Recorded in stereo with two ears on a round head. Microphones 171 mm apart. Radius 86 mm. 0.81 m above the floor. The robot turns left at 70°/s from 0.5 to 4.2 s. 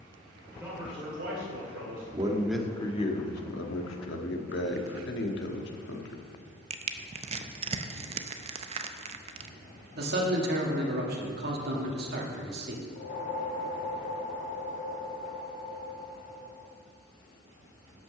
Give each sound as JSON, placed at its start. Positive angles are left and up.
{"t": 0.6, "sound": "a man speaking", "azimuth_deg": -10, "distance_m": 2.0}
{"t": 2.1, "sound": "a man speaking", "azimuth_deg": -150, "distance_m": 1.3}
{"t": 6.7, "sound": "crushing", "side_deg": -35, "distance_m": 0.6}
{"t": 10.0, "sound": "a man speaking", "side_deg": -55, "distance_m": 1.9}
{"t": 12.9, "sound": "a whoosh", "side_deg": 45, "distance_m": 1.2}